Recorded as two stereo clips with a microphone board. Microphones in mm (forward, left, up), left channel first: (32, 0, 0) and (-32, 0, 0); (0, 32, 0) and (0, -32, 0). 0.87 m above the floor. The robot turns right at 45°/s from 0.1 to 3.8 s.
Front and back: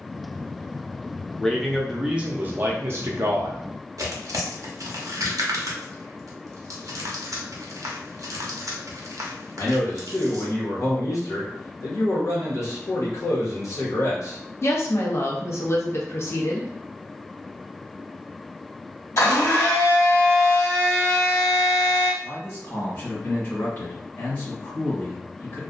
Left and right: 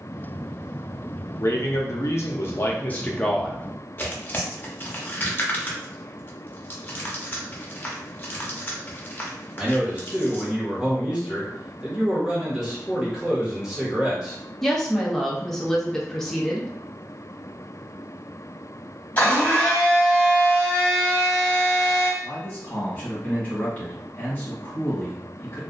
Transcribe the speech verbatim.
Rating of the reason was likeness to God. I noticed, too, when you were home Easter, that you were running to sporty clothes and cigarettes. Yes, my love, Miss Elizabeth proceeded. Why this calm should have been interrupted, and so cruelly, he could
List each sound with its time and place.
1.4 s a man speaking: 80° left, 0.6 m; by 3.6 s 175° left, 0.6 m
4.0 s tearing paper: 150° left, 0.6 m
9.6 s a man speaking: 15° right, 1.1 m
14.6 s a woman speaking: 10° left, 0.6 m
19.2 s a blender: 30° left, 1.2 m
22.2 s a man speaking: 40° left, 1.4 m